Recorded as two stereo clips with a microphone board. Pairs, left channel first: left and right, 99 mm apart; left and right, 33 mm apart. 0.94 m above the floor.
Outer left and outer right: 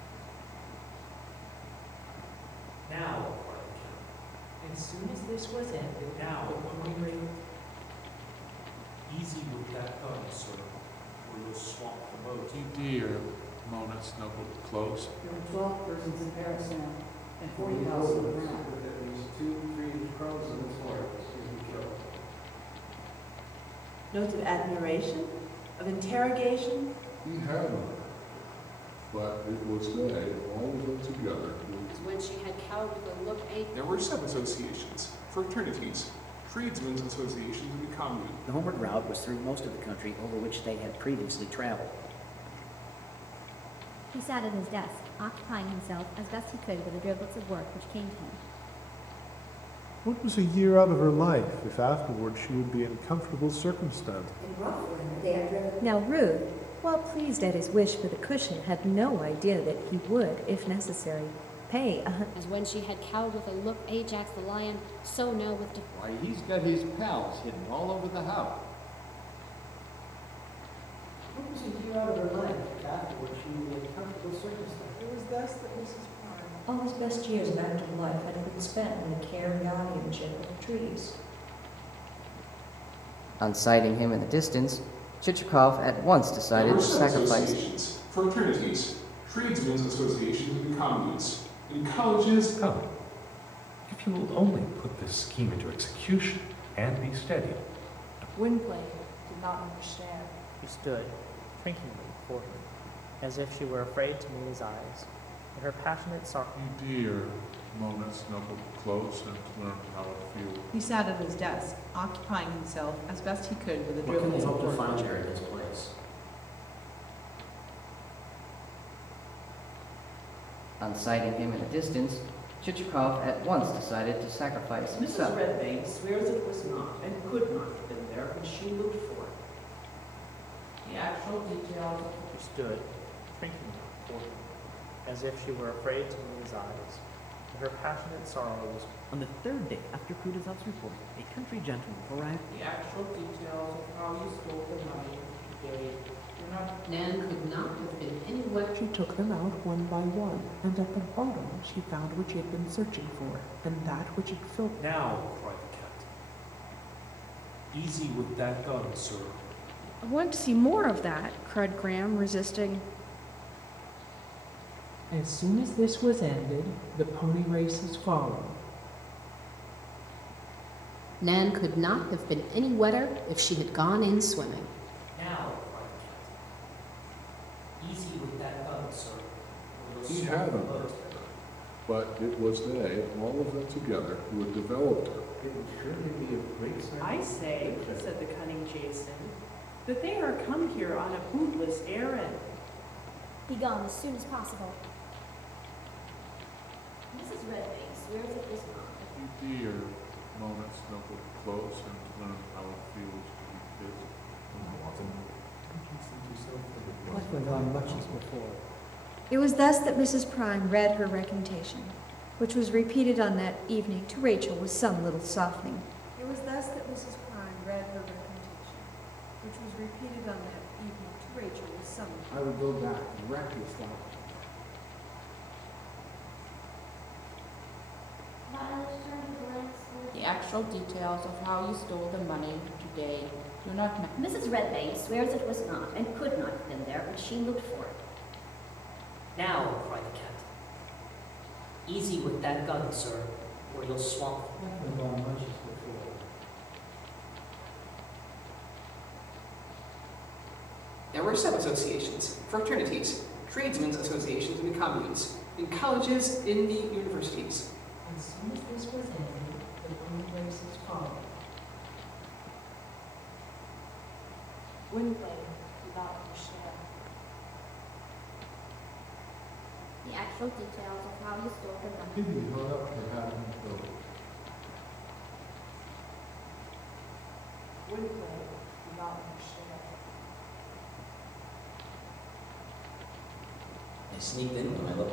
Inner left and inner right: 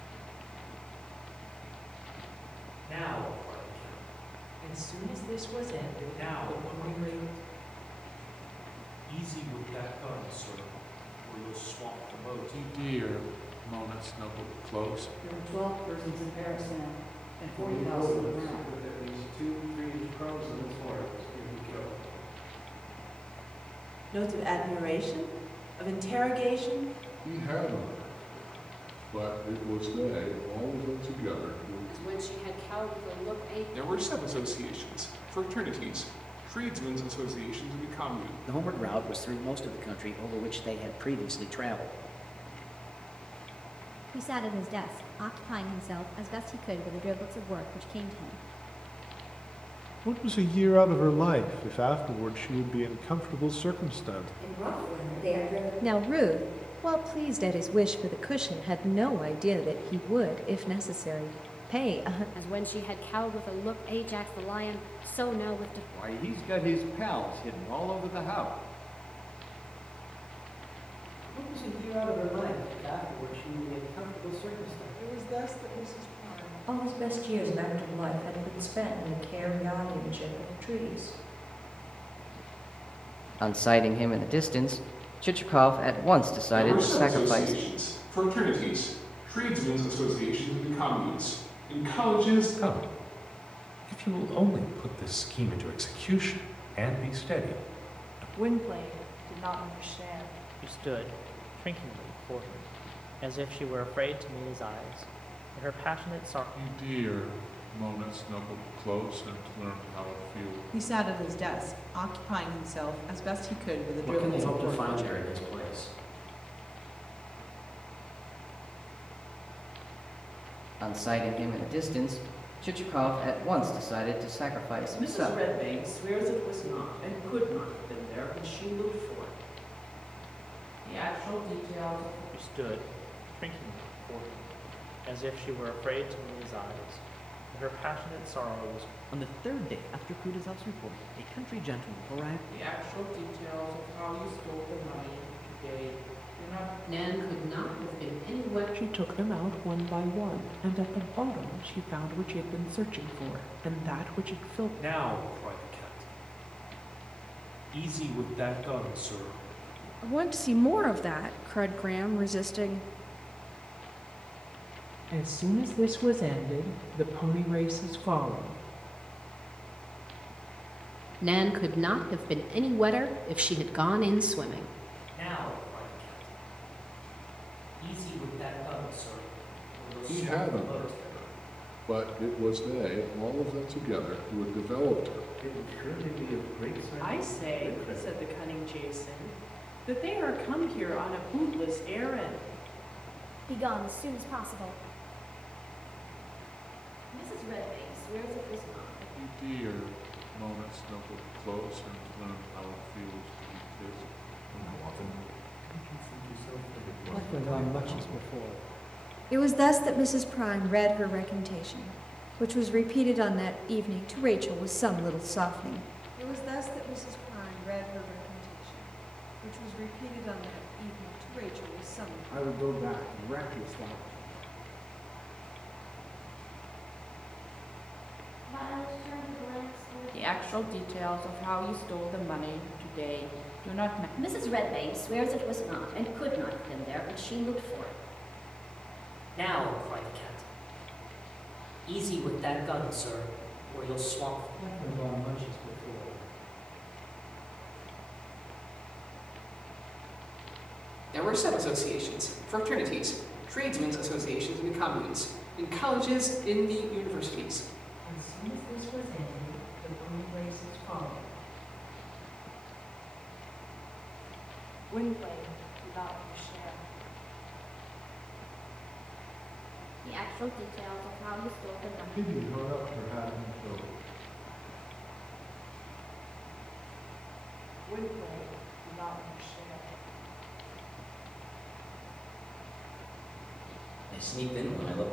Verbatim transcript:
Now what part of the county? As soon as this was ended, now accordingly, easy with that gun, sir, or you'll swamp the boat. D D or Mona Snuggle close. There were twelve persons in Paris now, and forty thousand around. With at least two, three crows in the floor. Notes of admiration, of interrogation. He had one, but it was they all went together. When she had cowardly look eight. There were sub-associations, fraternities, tradesmen's associations in the commune. The homeward route was through most of the country over which they had previously traveled. He sat at his desk, occupying himself as best he could with the driblets of work which came to him. What was a year out of her life if afterwards she would be in comfortable circumstance? Now Ruth, while pleased at his wish for the cushion, had no idea that he would, if necessary, pay a hundred. As when she had cowed with a look Ajax the lion, so now with the... Why, he's got his pals hidden all over the house. What was a year out of her life if afterwards she would be in comfortable circumstance? It was thus that Missus All his best years of active life had been spent in the care and guardianship of trees. On sighting him in the distance, Chichikov at once decided to sacrifice. Fraternities, tradesmen's associations and communes, in colleges. Oh, if you will only put this scheme into execution and be steady. Gwynplaine did not understand. She stood, shrinkingly before him, as if she were afraid to meet his eyes. But her passionate sarcasm. Dear, Mona snuggled close and learned how it feels. He sat at his desk, occupying himself as best he could with the dribblings of work. What can we hope to find her in this place? On sighting him in the distance, Chichikov at once decided to sacrifice himself. Missus Redmayne swears it was not and could not have been there when she looked for it. The actual details of her stood, shrinking before him, as if she were afraid to meet his eyes. Her passionate sorrows. On the third day after Kutuzov's report, a country gentleman arrived. The actual details of how he stole the money she gave do not. Nan could not have been anywhere. She took them out one by one, and at the bottom she found what she had been searching for, and that which had filled. Now, cried the captain. Easy with that gun, sir. I want to see more of that, cried Graham, resisting. As soon as this was ended, the pony races followed. Nan could not have been any wetter if she had gone in swimming. Now, cried the captain. Easy with that gun, sir. He had them, but it was they, all of them together, who had developed her. I say, said the cunning Jason, that they are come here on a bootless errand. Be gone as soon as possible. Missus Redmayne swears it was not. You dear, Mona snuggled close and learned how it feels to be kissed. Life went on much as before. It was thus that Missus Prime read her recantation, which was repeated on that evening to Rachel with some little softening. It was thus that Missus Prime read her recantation, which was repeated on that evening to Rachel with some. I would go back and wreck this life. The actual details of how you stole the money today do not. Missus Redmayne swears it was not and could not have been there, but she looked for it. Now, cried the captain. Easy with that gun, sir, or you'll swamp. I've gone much as before. There were sub-associations, fraternities, tradesmen's associations in the communes, in colleges, in the universities. As soon as this was ended, the pony races followed. Gwynplaine did not share. The actual details of how you stole the money. Pity her up for having killed. Gwynplaine did not share. I sneaked in when I looked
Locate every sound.
2.9 s a man speaking: 25° right (ahead or behind), 4.5 m
4.6 s a woman speaking: 20° right (ahead or behind), 3 m
6.1 s a man speaking: 30° left (ahead or behind), 4 m
12.5 s a man speaking: 5° right (ahead or behind), 1.3 m
15.2 s a woman speaking: 25° left (ahead or behind), 2 m
17.6 s a man speaking: 25° left (ahead or behind), 4.5 m
24.1 s a woman speaking: 15° right (ahead or behind), 2.0 m
27.2 s a man speaking: 40° right (ahead or behind), 1.9 m
31.9 s a woman speaking: 5° left (ahead or behind), 2 m
33.7 s a man speaking: 30° right (ahead or behind), 1.5 m
38.5 s a man speaking: 20° left (ahead or behind), 0.9 m
44.1 s a woman speaking: 20° right (ahead or behind), 0.5 m
50.0 s a man speaking: 30° left (ahead or behind), 0.6 m
54.4 s a woman speaking: 40° right (ahead or behind), 3 m
55.8 s a woman speaking: 25° right (ahead or behind), 0.7 m
62.4 s a woman speaking: 65° left (ahead or behind), 0.6 m
65.9 s a man speaking: 55° left (ahead or behind), 0.9 m
71.3 s a man speaking: 30° left (ahead or behind), 3 m
75.0 s a woman speaking: 20° right (ahead or behind), 1.7 m
76.7 s a woman speaking: 80° right, 1.8 m
83.4 s a man speaking: 35° left (ahead or behind), 0.5 m
86.5 s a man speaking: 40° left (ahead or behind), 4.5 m
92.6 s a man speaking: 15° left (ahead or behind), 1.3 m
98.4 s a woman speaking: 45° right (ahead or behind), 1.1 m
100.6 s a man speaking: 35° right (ahead or behind), 0.5 m
106.5 s a man speaking: 30° right (ahead or behind), 1.2 m
110.7 s a woman speaking: 5° right (ahead or behind), 1.2 m
114.0 s a man speaking: 25° left (ahead or behind), 2.5 m
120.8 s a man speaking: 15° right (ahead or behind), 1.1 m
124.9 s a woman speaking: 10° right (ahead or behind), 5.5 m
130.8 s a woman speaking: 5° left (ahead or behind), 4 m
132.3 s a man speaking: 35° right (ahead or behind), 1.0 m
139.1 s a man speaking: 15° left (ahead or behind), 0.5 m
142.5 s a woman speaking: 15° right (ahead or behind), 4.5 m
146.8 s a woman speaking: 15° right (ahead or behind), 5.5 m
148.7 s a woman speaking: 40° right (ahead or behind), 0.8 m
154.8 s a man speaking: 45° right (ahead or behind), 1.9 m
160.0 s a woman speaking: 5° left (ahead or behind), 0.5 m
165.1 s a woman speaking: 50° right (ahead or behind), 0.8 m
171.2 s a woman speaking: 40° right (ahead or behind), 0.7 m
175.2 s a man speaking: 40° left (ahead or behind), 3.5 m
180.1 s a man speaking: 20° right (ahead or behind), 1.2 m
185.4 s a man speaking: 65° left (ahead or behind), 2.5 m
187.0 s a woman speaking: 20° left (ahead or behind), 1.9 m
193.5 s a woman speaking: 60° right (ahead or behind), 1.0 m
197.1 s a woman speaking: 35° right (ahead or behind), 3 m
199.2 s a man speaking: 20° right (ahead or behind), 1.1 m
204.5 s a man speaking: 70° left (ahead or behind), 2 m
207.1 s a man speaking: 20° left (ahead or behind), 1.2 m
209.3 s a woman speaking: 5° left (ahead or behind), 0.8 m
216.2 s a woman speaking: 20° right (ahead or behind), 1.6 m
222.3 s a man speaking: 50° right (ahead or behind), 1.7 m
228.5 s a woman speaking: 30° left (ahead or behind), 5.5 m
230.1 s a woman speaking: 50° left (ahead or behind), 1.1 m
234.2 s a woman speaking: 15° left (ahead or behind), 2 m
239.3 s a man speaking: 10° left (ahead or behind), 3 m
244.6 s a man speaking: 20° left (ahead or behind), 5.5 m
251.1 s a man speaking: 15° right (ahead or behind), 3 m
258.0 s a woman speaking: 50° left (ahead or behind), 5.5 m
264.9 s a woman speaking: 70° left (ahead or behind), 1.7 m
270.0 s a woman speaking: 40° right (ahead or behind), 1.7 m
272.1 s a man speaking: 75° right (ahead or behind), 3 m
277.9 s a woman speaking: 50° right (ahead or behind), 4 m
284.1 s a man speaking: 45° left (ahead or behind), 3 m